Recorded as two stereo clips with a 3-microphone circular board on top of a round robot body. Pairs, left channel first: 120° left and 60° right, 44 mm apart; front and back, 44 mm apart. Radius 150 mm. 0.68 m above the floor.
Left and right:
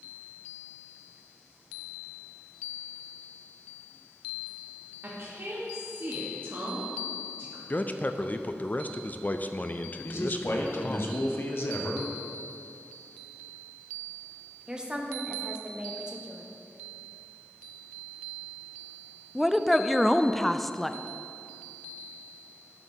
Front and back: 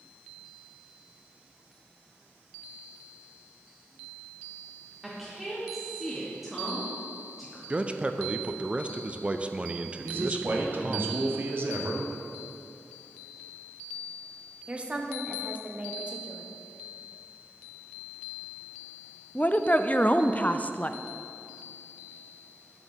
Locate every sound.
5.0 s a woman speaking: 95° right, 1.5 m
7.7 s a man speaking: 135° left, 0.7 m
10.0 s a man speaking: 145° left, 1.3 m
14.7 s a woman speaking: 125° right, 1.3 m
19.4 s a woman speaking: 35° left, 0.5 m